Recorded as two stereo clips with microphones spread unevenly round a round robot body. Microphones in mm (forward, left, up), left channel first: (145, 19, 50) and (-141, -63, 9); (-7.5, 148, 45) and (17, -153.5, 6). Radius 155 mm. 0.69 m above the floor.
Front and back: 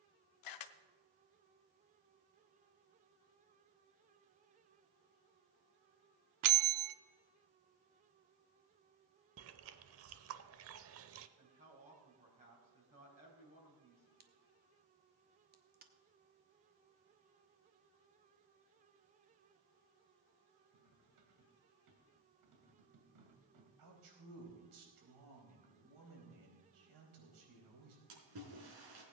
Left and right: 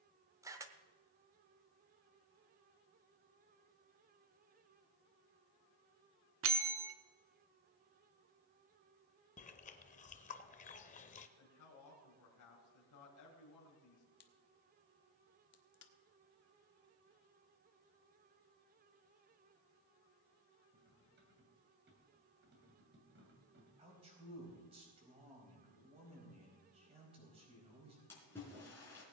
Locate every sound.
0.4 s a camera shutter: 5° right, 0.7 m
6.4 s a bell: 135° right, 0.7 m
9.4 s chewing: 150° left, 0.6 m
11.4 s a man speaking: 130° left, 3.5 m
14.2 s a crack: 150° left, 1.0 m
20.7 s cutlery clinking: 140° right, 2.5 m
23.8 s a man speaking: 155° right, 4.5 m
28.1 s a splash: 175° left, 5 m